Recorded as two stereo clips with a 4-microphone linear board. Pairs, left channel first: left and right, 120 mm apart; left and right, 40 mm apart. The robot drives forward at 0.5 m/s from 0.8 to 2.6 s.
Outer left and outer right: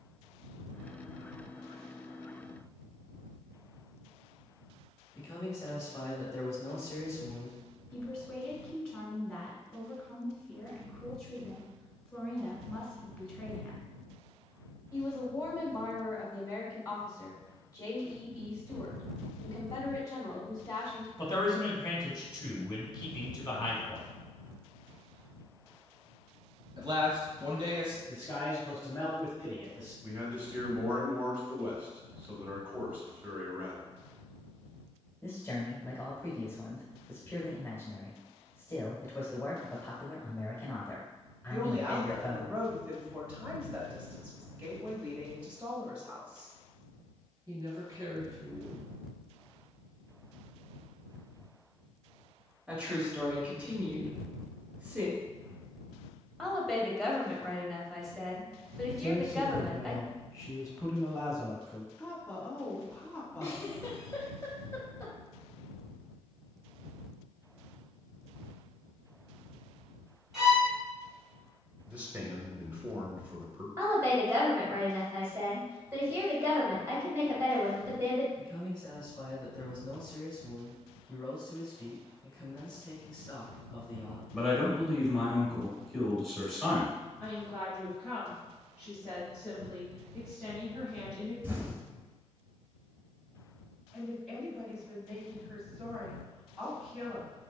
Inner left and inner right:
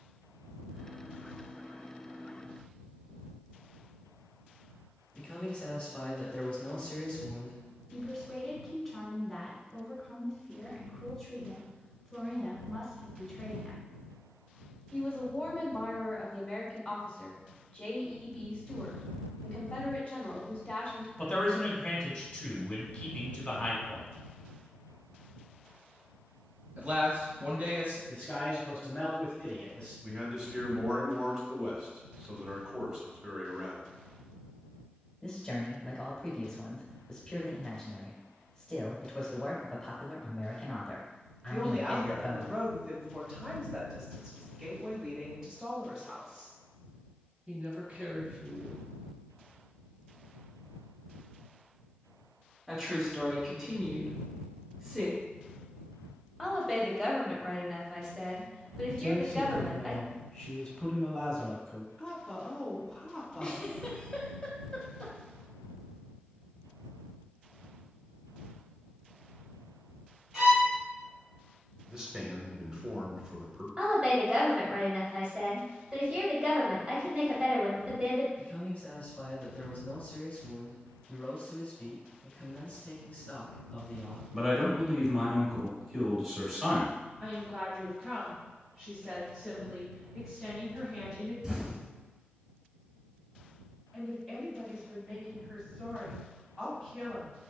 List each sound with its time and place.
5.1 s a man speaking: 30° left (ahead or behind), 1.3 m
7.9 s a woman speaking: 10° left (ahead or behind), 1.3 m
14.9 s a woman speaking: 30° left (ahead or behind), 1.3 m
21.2 s a man speaking: 35° left (ahead or behind), 1.3 m
26.8 s a man speaking: 40° right (ahead or behind), 1.4 m
28.1 s a man speaking: 25° left (ahead or behind), 1.5 m
30.0 s a man speaking: 15° right (ahead or behind), 1.2 m
35.2 s a man speaking: 25° left (ahead or behind), 1.2 m
41.5 s a woman speaking: 15° right (ahead or behind), 1.5 m
47.5 s a woman speaking: 35° right (ahead or behind), 1.4 m
52.7 s a woman speaking: 10° right (ahead or behind), 1.2 m
56.4 s a woman speaking: centre (ahead or behind), 1.1 m
59.0 s a man speaking: 25° left (ahead or behind), 1.2 m
62.0 s a woman speaking: 15° left (ahead or behind), 1.6 m
63.4 s a giggle: 30° left (ahead or behind), 0.9 m
70.3 s a violin: centre (ahead or behind), 1.9 m
71.9 s a man speaking: 15° right (ahead or behind), 1.0 m
73.8 s a woman speaking: 25° right (ahead or behind), 1.8 m
78.4 s a man speaking: 40° left (ahead or behind), 1.3 m
84.3 s a man speaking: centre (ahead or behind), 1.2 m
87.2 s a woman speaking: 5° right (ahead or behind), 1.6 m
91.4 s an explosion: 15° right (ahead or behind), 0.9 m
93.9 s a woman speaking: 5° right (ahead or behind), 1.9 m